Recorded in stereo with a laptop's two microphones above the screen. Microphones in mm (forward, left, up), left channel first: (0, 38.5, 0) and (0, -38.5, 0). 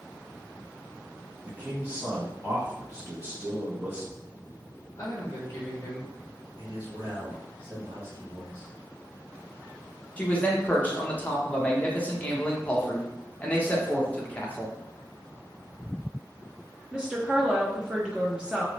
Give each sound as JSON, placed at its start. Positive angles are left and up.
{"t": 1.4, "sound": "a man speaking", "side_deg": -35, "distance_m": 0.9}
{"t": 5.0, "sound": "a man speaking", "side_deg": 35, "distance_m": 0.8}
{"t": 6.6, "sound": "a man speaking", "side_deg": -40, "distance_m": 1.7}
{"t": 10.2, "sound": "a man speaking", "side_deg": 20, "distance_m": 0.7}
{"t": 16.9, "sound": "a woman speaking", "side_deg": -10, "distance_m": 0.5}